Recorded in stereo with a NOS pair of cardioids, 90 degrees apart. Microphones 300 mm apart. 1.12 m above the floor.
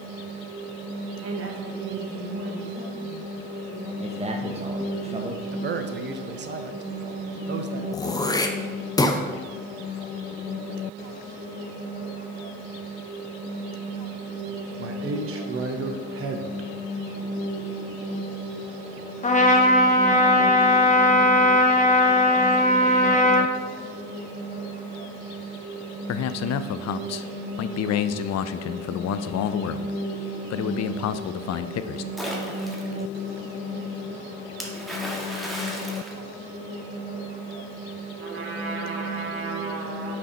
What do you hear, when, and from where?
1.2 s a woman speaking: 55° right, 1.1 m; by 3.9 s 15° right, 2 m
4.0 s a man speaking: 20° right, 0.8 m
5.5 s a man speaking: 35° right, 0.7 m
7.9 s throat clearing: 10° left, 0.7 m
14.8 s a man speaking: 50° right, 0.9 m
19.2 s a trumpet: 25° left, 1.2 m
26.1 s a man speaking: 60° left, 0.5 m
32.2 s a splash: straight ahead, 1.5 m
38.2 s a trumpet: 45° right, 1.4 m